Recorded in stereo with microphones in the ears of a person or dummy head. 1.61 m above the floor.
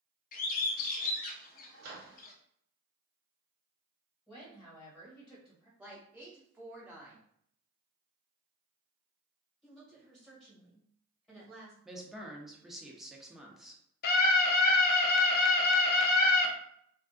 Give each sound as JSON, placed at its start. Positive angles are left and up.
{"t": 0.3, "sound": "a bird", "side_deg": 40, "distance_m": 0.6}
{"t": 1.8, "sound": "a microwave", "side_deg": -65, "distance_m": 0.7}
{"t": 4.3, "sound": "a woman speaking", "side_deg": 0, "distance_m": 1.4}
{"t": 5.8, "sound": "a woman speaking", "side_deg": 0, "distance_m": 0.8}
{"t": 9.6, "sound": "a woman speaking", "side_deg": -5, "distance_m": 1.3}
{"t": 11.8, "sound": "a woman speaking", "side_deg": -10, "distance_m": 0.6}
{"t": 14.0, "sound": "a scream", "side_deg": 45, "distance_m": 0.7}